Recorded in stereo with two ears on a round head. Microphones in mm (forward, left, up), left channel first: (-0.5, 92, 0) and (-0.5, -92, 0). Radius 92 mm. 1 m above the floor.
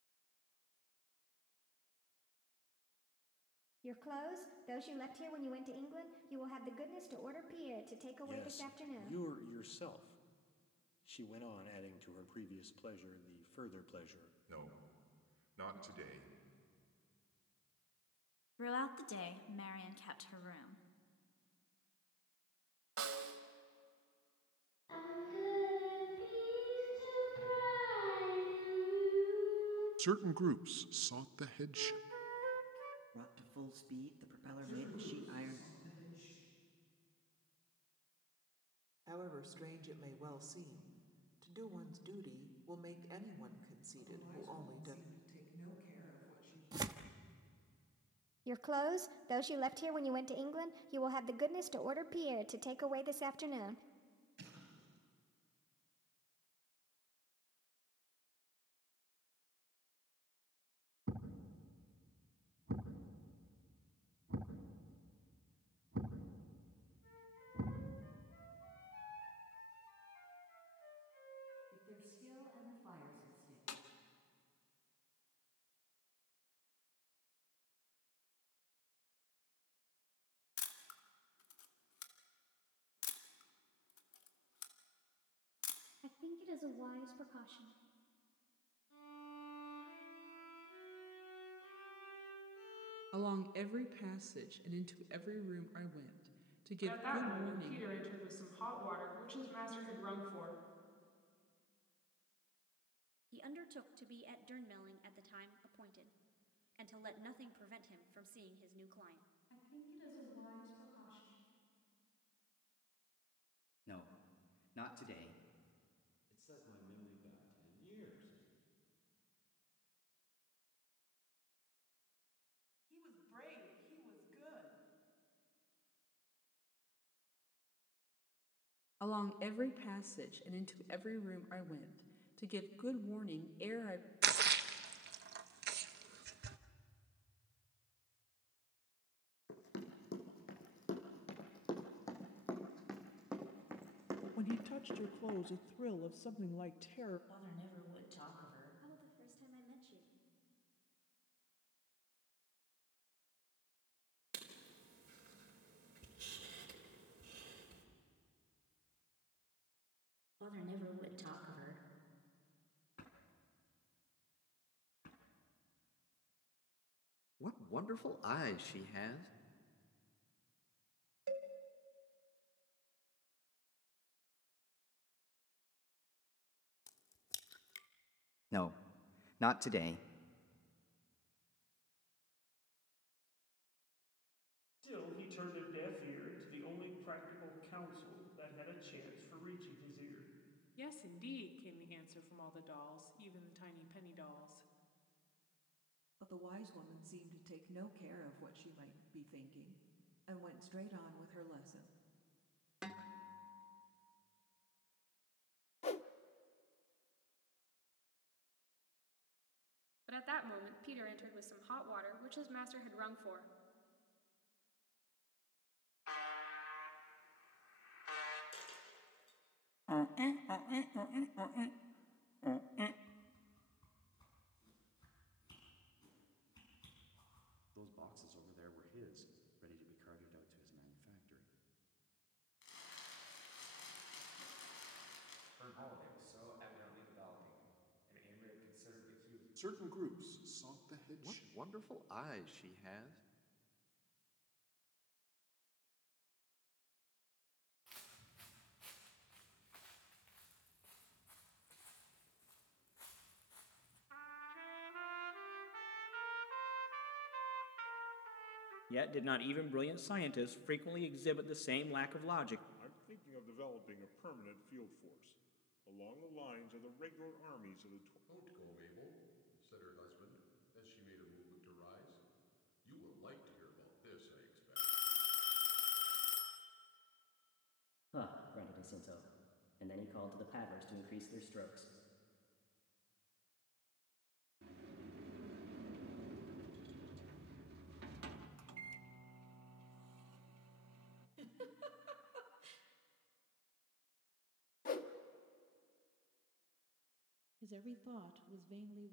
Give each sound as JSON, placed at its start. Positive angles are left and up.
{"t": 3.8, "sound": "a woman speaking", "side_deg": 0, "distance_m": 1.4}
{"t": 8.3, "sound": "a man speaking", "side_deg": 30, "distance_m": 1.2}
{"t": 14.5, "sound": "a man speaking", "side_deg": -70, "distance_m": 3.0}
{"t": 18.6, "sound": "a woman speaking", "side_deg": 70, "distance_m": 1.5}
{"t": 23.0, "sound": "a snare drum", "side_deg": -75, "distance_m": 3.0}
{"t": 24.9, "sound": "singing", "side_deg": 20, "distance_m": 8.0}
{"t": 30.0, "sound": "a man speaking", "side_deg": -70, "distance_m": 0.7}
{"t": 31.8, "sound": "a flute", "side_deg": -70, "distance_m": 1.9}
{"t": 33.1, "sound": "a man speaking", "side_deg": -65, "distance_m": 1.4}
{"t": 34.6, "sound": "a man speaking", "side_deg": 40, "distance_m": 7.0}
{"t": 39.1, "sound": "a woman speaking", "side_deg": -20, "distance_m": 2.5}
{"t": 44.0, "sound": "a woman speaking", "side_deg": 45, "distance_m": 8.0}
{"t": 46.7, "sound": "tearing paper", "side_deg": -20, "distance_m": 1.1}
{"t": 48.5, "sound": "a woman speaking", "side_deg": -20, "distance_m": 0.7}
{"t": 54.4, "sound": "an explosion", "side_deg": -55, "distance_m": 4.5}
{"t": 61.1, "sound": "a thud", "side_deg": -50, "distance_m": 2.5}
{"t": 67.0, "sound": "a flute", "side_deg": 55, "distance_m": 7.5}
{"t": 71.7, "sound": "a woman speaking", "side_deg": -10, "distance_m": 7.5}
{"t": 73.7, "sound": "a snare drum", "side_deg": 80, "distance_m": 1.7}
{"t": 80.6, "sound": "a camera shutter", "side_deg": 80, "distance_m": 2.0}
{"t": 86.0, "sound": "a woman speaking", "side_deg": -45, "distance_m": 1.8}
{"t": 88.9, "sound": "a violin", "side_deg": 75, "distance_m": 9.0}
{"t": 93.1, "sound": "a woman speaking", "side_deg": -50, "distance_m": 1.2}
{"t": 96.8, "sound": "a woman speaking", "side_deg": 5, "distance_m": 8.0}
{"t": 103.3, "sound": "a woman speaking", "side_deg": -45, "distance_m": 1.5}
{"t": 109.5, "sound": "a woman speaking", "side_deg": 65, "distance_m": 6.0}
{"t": 113.9, "sound": "a man speaking", "side_deg": 45, "distance_m": 1.7}
{"t": 116.3, "sound": "a man speaking", "side_deg": 40, "distance_m": 4.0}
{"t": 122.9, "sound": "a woman speaking", "side_deg": 0, "distance_m": 8.5}
{"t": 129.0, "sound": "a woman speaking", "side_deg": 10, "distance_m": 1.3}
{"t": 134.2, "sound": "a splash", "side_deg": -50, "distance_m": 0.9}
{"t": 139.5, "sound": "running footsteps", "side_deg": 60, "distance_m": 3.0}
{"t": 144.4, "sound": "a woman speaking", "side_deg": 35, "distance_m": 0.7}
{"t": 147.3, "sound": "a woman speaking", "side_deg": 30, "distance_m": 7.0}
{"t": 148.8, "sound": "a woman speaking", "side_deg": -30, "distance_m": 3.0}
{"t": 154.3, "sound": "writing", "side_deg": -45, "distance_m": 4.0}
{"t": 160.4, "sound": "a woman speaking", "side_deg": -50, "distance_m": 3.5}
{"t": 163.0, "sound": "a drawer", "side_deg": 45, "distance_m": 3.0}
{"t": 167.4, "sound": "a man speaking", "side_deg": 50, "distance_m": 1.1}
{"t": 171.3, "sound": "a cowbell", "side_deg": -85, "distance_m": 3.0}
{"t": 176.9, "sound": "a crack", "side_deg": 15, "distance_m": 0.6}
{"t": 178.5, "sound": "a man speaking", "side_deg": 15, "distance_m": 0.6}
{"t": 184.8, "sound": "a man speaking", "side_deg": 25, "distance_m": 6.0}
{"t": 190.8, "sound": "a woman speaking", "side_deg": 45, "distance_m": 1.6}
{"t": 196.2, "sound": "a woman speaking", "side_deg": -65, "distance_m": 1.5}
{"t": 202.8, "sound": "a guitar", "side_deg": -5, "distance_m": 2.0}
{"t": 205.8, "sound": "a whoosh", "side_deg": 30, "distance_m": 0.6}
{"t": 210.1, "sound": "a woman speaking", "side_deg": -70, "distance_m": 1.8}
{"t": 216.1, "sound": "a buzzer", "side_deg": 80, "distance_m": 3.5}
{"t": 218.5, "sound": "a dropped coin", "side_deg": 30, "distance_m": 5.0}
{"t": 219.9, "sound": "a squeak", "side_deg": 10, "distance_m": 0.6}
{"t": 223.1, "sound": "a whoosh", "side_deg": 20, "distance_m": 8.5}
{"t": 227.8, "sound": "a man speaking", "side_deg": -65, "distance_m": 2.5}
{"t": 232.6, "sound": "crumpling", "side_deg": 60, "distance_m": 6.0}
{"t": 235.6, "sound": "a man speaking", "side_deg": -15, "distance_m": 7.0}
{"t": 239.6, "sound": "a man speaking", "side_deg": -15, "distance_m": 2.5}
{"t": 241.2, "sound": "a man speaking", "side_deg": 0, "distance_m": 1.1}
{"t": 247.9, "sound": "footsteps", "side_deg": 0, "distance_m": 7.5}
{"t": 254.1, "sound": "a trumpet", "side_deg": -75, "distance_m": 3.5}
{"t": 258.9, "sound": "a man speaking", "side_deg": 50, "distance_m": 0.7}
{"t": 262.8, "sound": "a man speaking", "side_deg": 35, "distance_m": 1.3}
{"t": 268.3, "sound": "a man speaking", "side_deg": 60, "distance_m": 4.5}
{"t": 274.8, "sound": "a phone ringing", "side_deg": 45, "distance_m": 2.5}
{"t": 278.1, "sound": "a man speaking", "side_deg": 50, "distance_m": 2.0}
{"t": 284.6, "sound": "a sliding door", "side_deg": -55, "distance_m": 1.7}
{"t": 288.6, "sound": "a microwave", "side_deg": -85, "distance_m": 1.2}
{"t": 291.4, "sound": "a giggle", "side_deg": -35, "distance_m": 2.0}
{"t": 294.9, "sound": "a whoosh", "side_deg": 45, "distance_m": 1.5}
{"t": 297.6, "sound": "a woman speaking", "side_deg": -30, "distance_m": 1.0}